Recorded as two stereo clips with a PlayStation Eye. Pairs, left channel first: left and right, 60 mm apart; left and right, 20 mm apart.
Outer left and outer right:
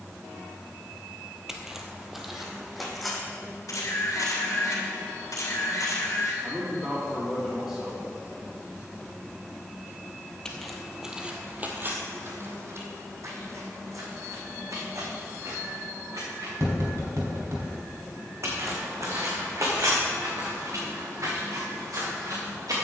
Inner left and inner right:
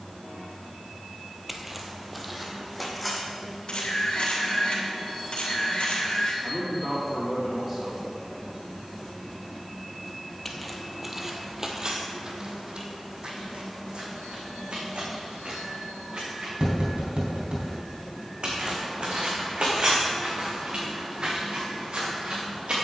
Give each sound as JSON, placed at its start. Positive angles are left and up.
{"t": 1.5, "sound": "footsteps", "side_deg": -10, "distance_m": 1.2}
{"t": 3.7, "sound": "a camera shutter", "side_deg": 75, "distance_m": 3.0}
{"t": 6.4, "sound": "a man speaking", "side_deg": -15, "distance_m": 2.5}
{"t": 10.4, "sound": "footsteps", "side_deg": 10, "distance_m": 1.4}
{"t": 16.6, "sound": "tapping", "side_deg": -60, "distance_m": 3.0}
{"t": 18.4, "sound": "footsteps", "side_deg": -60, "distance_m": 3.0}